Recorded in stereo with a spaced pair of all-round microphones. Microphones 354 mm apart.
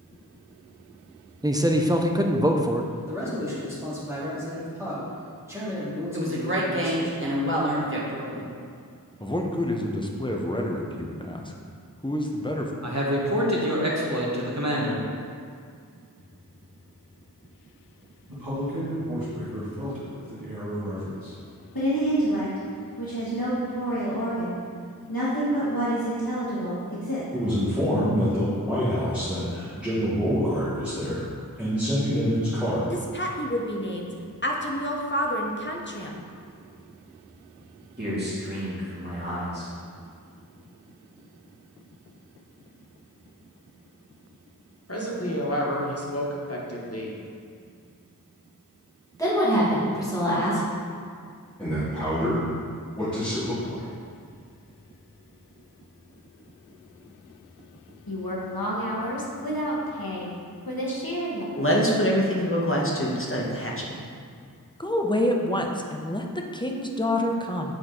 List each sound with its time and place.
1.4 s a man speaking: 10° right (ahead or behind), 0.5 m
3.1 s a man speaking: 10° right (ahead or behind), 1.9 m
6.1 s a woman speaking: 35° right (ahead or behind), 1.4 m
9.2 s a man speaking: 15° left (ahead or behind), 0.6 m
12.8 s a man speaking: 50° right (ahead or behind), 1.2 m
18.3 s a man speaking: 70° right (ahead or behind), 2 m
21.8 s a woman speaking: 75° left (ahead or behind), 1.2 m
27.3 s a man speaking: 5° right (ahead or behind), 1.4 m
32.9 s a woman speaking: 30° left (ahead or behind), 0.8 m
38.0 s a man speaking: 30° right (ahead or behind), 2.5 m
44.9 s a woman speaking: 40° left (ahead or behind), 1.1 m
49.2 s a woman speaking: 10° left (ahead or behind), 1.9 m
51.6 s a man speaking: 15° left (ahead or behind), 2.5 m
58.1 s a woman speaking: 75° left (ahead or behind), 1.3 m
61.6 s a man speaking: 35° left (ahead or behind), 1.0 m
64.8 s a woman speaking: 15° left (ahead or behind), 0.6 m